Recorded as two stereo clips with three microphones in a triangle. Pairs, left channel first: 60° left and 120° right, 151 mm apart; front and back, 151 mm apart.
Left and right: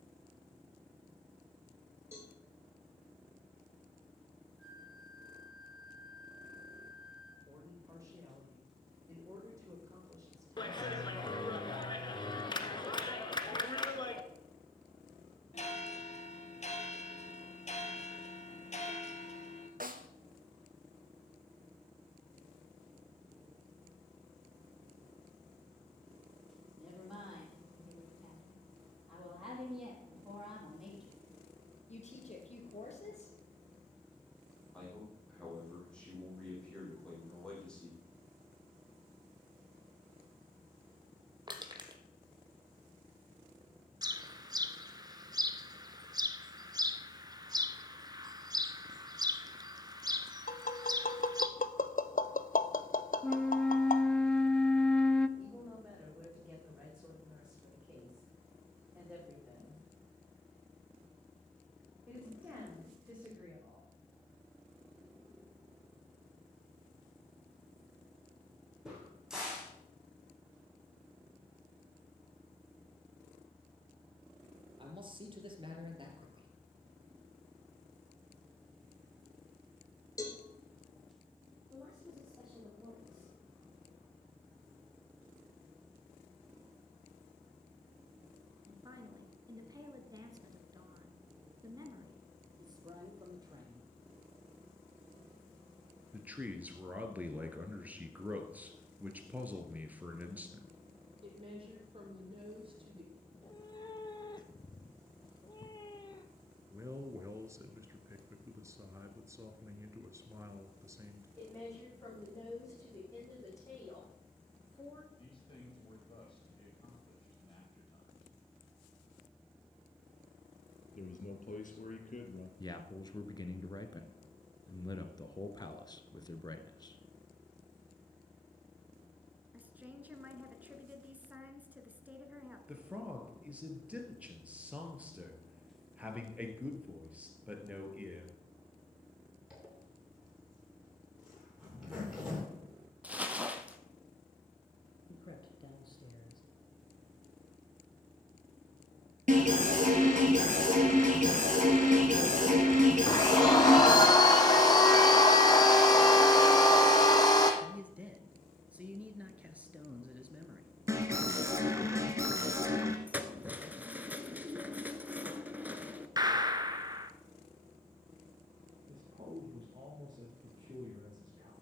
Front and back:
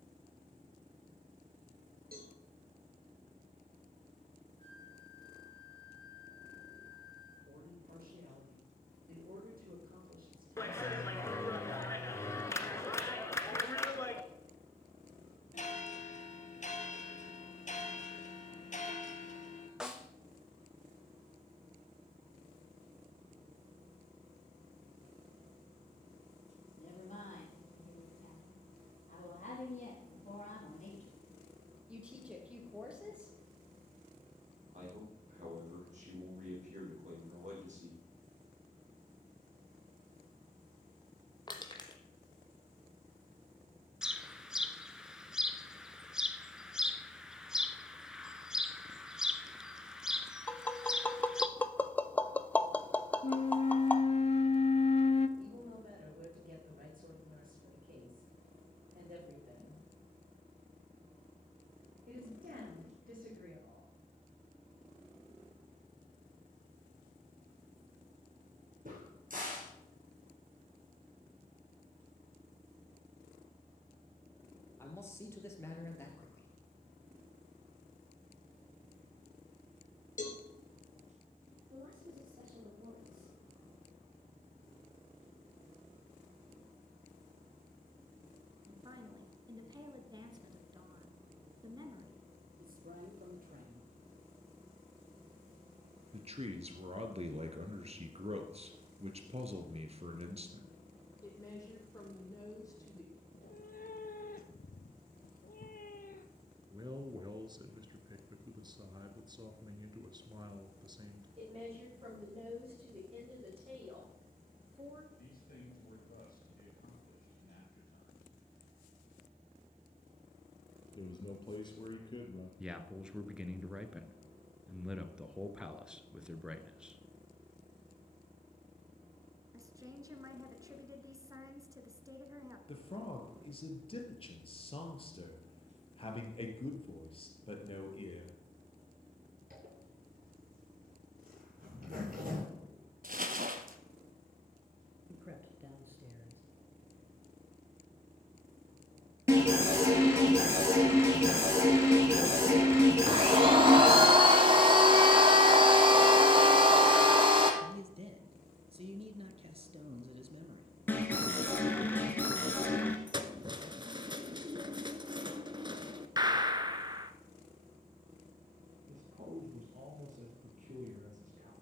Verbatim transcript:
Courses? I hope, however, she won't reappear to claim her legacy. See to this matter in that quickly. The last was a session of words. And finally, in the pale advancement of dawn, the memory sprang from the train. The trees were oddly like undersea growths, which puzzled me for an instant. It measured from the nose to the Well, well, said Mister Pickwick with a sigh, but softening into a smile at the same time. It measured from the nose to the end of the tail. Four. These things were thus to be accomplished in aftertime. There was no place where he could run. The apples were beginning to ripen and lit up the whole palace with their brightness. A stranger might have attributed these signs to the state of her health. The frog is a diligent songster, having a good voice, but no ear. He crept downstairs. He is dead, so you need not cast stones at his memory.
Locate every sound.
2.1 s a cowbell: 170° left, 5 m
4.6 s a flute: 30° right, 2.5 m
7.5 s a man speaking: 170° left, 6 m
10.6 s a clap: 50° left, 1.2 m
15.5 s a bell: 25° left, 1.6 m
19.8 s a snare drum: 95° right, 1.1 m
26.8 s a woman speaking: 35° right, 4 m
31.9 s a woman speaking: 95° left, 3 m
34.7 s a man speaking: 145° left, 6.5 m
41.5 s crushing: 60° right, 1.7 m
44.0 s a bird: 100° right, 0.9 m
50.5 s tapping: 80° left, 0.7 m
53.2 s a flute: 20° right, 0.6 m
55.4 s a woman speaking: 155° left, 8.5 m
62.1 s a woman speaking: 160° left, 7.5 m
68.8 s a crack: 155° left, 5.5 m
74.8 s a man speaking: 70° right, 3 m
80.2 s a cowbell: 5° right, 2 m
81.7 s a woman speaking: 155° left, 5.5 m
88.7 s a woman speaking: 155° right, 1.9 m
92.6 s a man speaking: straight behind, 3 m
96.1 s a man speaking: 165° left, 1.9 m
101.2 s a woman speaking: 65° right, 4.5 m
103.3 s a cat meowing: straight ahead, 1.0 m
106.7 s a man speaking: 170° right, 1.5 m
111.4 s a woman speaking: 130° left, 7.5 m
115.2 s a man speaking: 5° left, 5 m
121.0 s a man speaking: 55° left, 2 m
122.6 s a man speaking: 100° left, 1.3 m
129.5 s a woman speaking: straight behind, 1.4 m
132.7 s a man speaking: 40° right, 2.5 m
139.5 s a zipper: 155° left, 9 m
143.0 s crumpling: 160° left, 1.0 m
145.1 s a man speaking: 110° left, 1.9 m
149.3 s an alarm: 115° right, 3.5 m
153.1 s a blender: 125° left, 1.6 m
157.6 s a man speaking: 165° left, 1.5 m
160.9 s an alarm: 65° right, 1.6 m
163.1 s keys jangling: 170° left, 0.9 m
166.2 s a gunshot: 155° right, 0.8 m
168.9 s a man speaking: 175° right, 2.5 m